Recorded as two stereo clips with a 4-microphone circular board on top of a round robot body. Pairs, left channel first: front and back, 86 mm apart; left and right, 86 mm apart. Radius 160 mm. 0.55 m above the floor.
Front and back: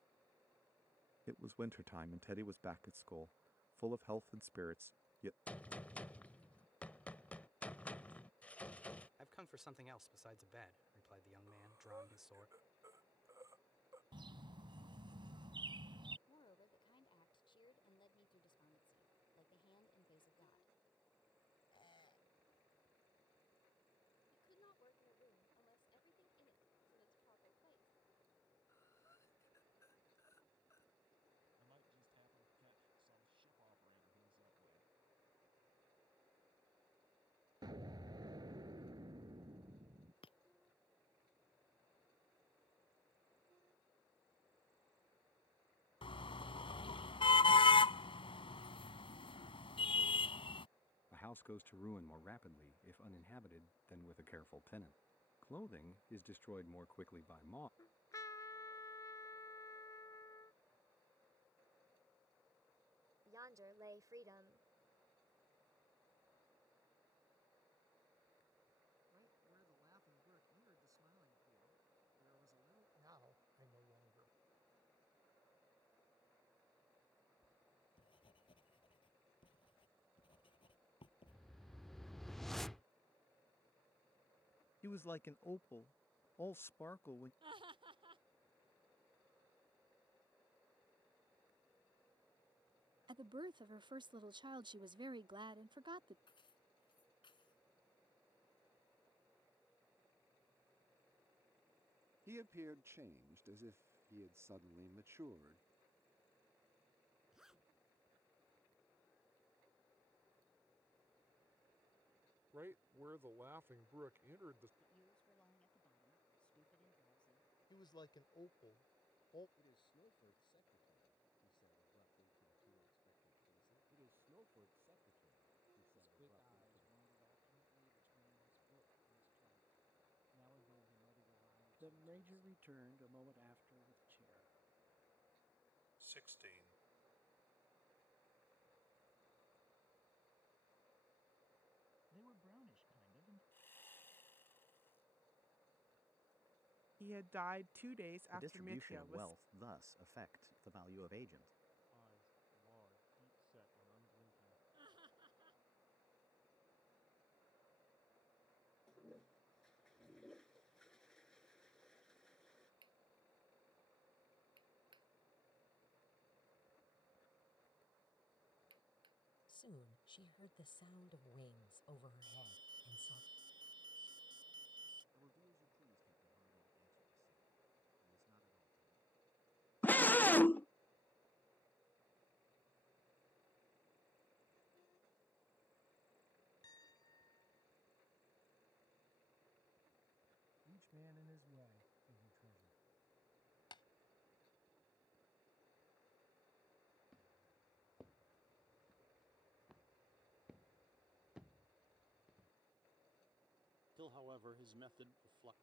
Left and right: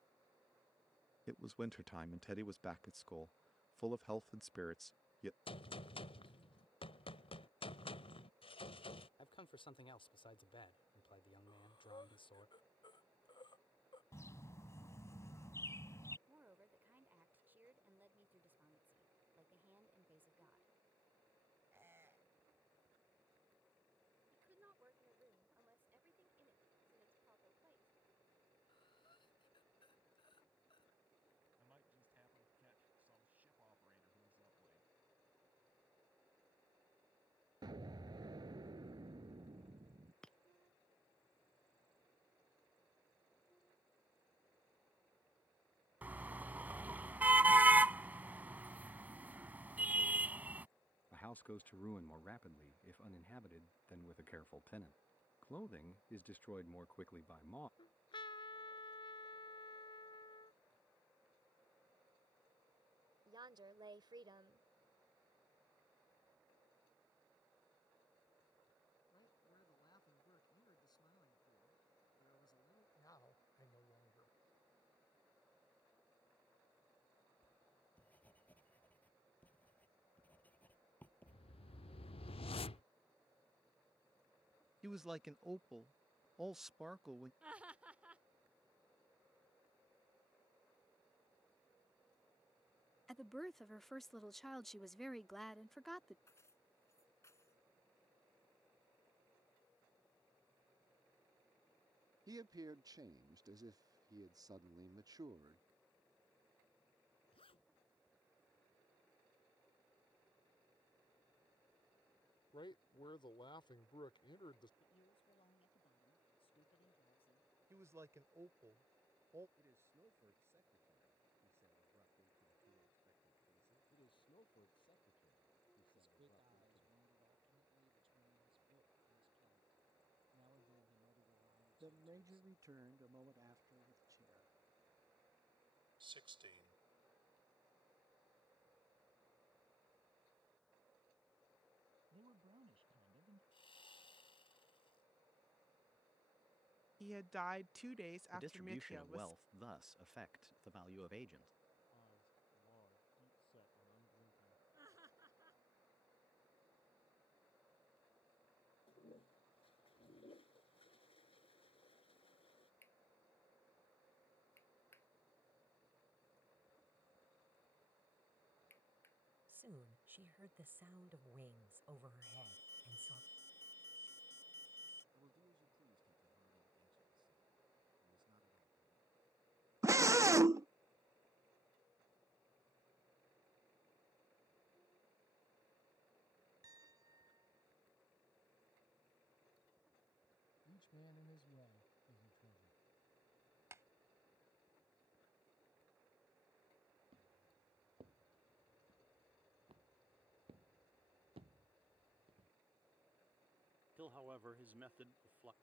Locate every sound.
1.3 s a man speaking: 175° left
5.5 s a gunshot: 75° left
9.2 s a man speaking: 95° left
11.5 s breathing: 125° left
14.1 s a bird: 150° left
16.3 s a woman speaking: 20° right
21.7 s a squeak: 25° right
24.3 s a woman speaking: 20° right
28.7 s breathing: 60° left
31.6 s a man speaking: 165° right
37.6 s an explosion: 135° right
40.2 s breaking glass: 5° left
46.0 s a car horn: 20° right
51.1 s a man speaking: 40° left
57.8 s a trumpet: 55° left
63.3 s a woman speaking: 130° right
69.1 s a man speaking: 130° left
73.0 s a man speaking: 140° left
77.4 s writing: 15° left
81.3 s a whoosh: 90° left
84.8 s a man speaking: 10° right
87.4 s laughter: 165° right
93.1 s a woman speaking: 175° left
96.3 s keys jangling: 30° left
102.3 s a man speaking: 125° right
107.3 s a zipper: 95° left
112.5 s a man speaking: 120° left
114.8 s a woman speaking: 80° left
117.7 s a man speaking: 30° right
119.6 s a man speaking: 30° right
123.9 s a man speaking: 115° left
125.9 s a man speaking: 110° right
131.8 s a man speaking: 120° right
136.0 s a man speaking: 115° right
142.1 s a man speaking: 95° right
143.5 s sawing: 70° left
147.0 s a woman speaking: 175° right
148.3 s a man speaking: 170° right
151.9 s a man speaking: 105° left
154.7 s laughter: 145° right
158.9 s a toilet flushing: 85° left
162.8 s cutlery clinking: 155° left
169.5 s a woman speaking: 20° right
172.2 s an alarm: 150° left
175.1 s a man speaking: 125° right
179.8 s a scream: 55° right
186.6 s a piano: 40° right
190.7 s a man speaking: 120° left
193.7 s tapping: 30° right
197.1 s footsteps: 85° right; by 202.5 s 100° right
204.0 s a man speaking: 160° right